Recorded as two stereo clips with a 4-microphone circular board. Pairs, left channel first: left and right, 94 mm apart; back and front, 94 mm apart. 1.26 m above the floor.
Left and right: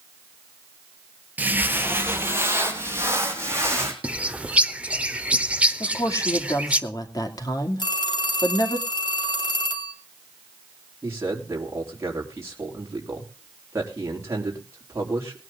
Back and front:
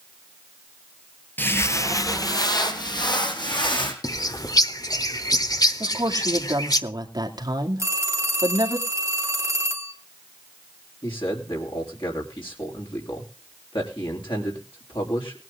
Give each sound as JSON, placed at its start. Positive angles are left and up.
{"t": 1.4, "sound": "footsteps", "azimuth_deg": -140, "distance_m": 1.3}
{"t": 4.0, "sound": "a bird", "azimuth_deg": -160, "distance_m": 1.2}
{"t": 5.8, "sound": "a woman speaking", "azimuth_deg": 45, "distance_m": 2.5}
{"t": 7.8, "sound": "a phone ringing", "azimuth_deg": 60, "distance_m": 2.5}
{"t": 11.0, "sound": "a man speaking", "azimuth_deg": -150, "distance_m": 3.5}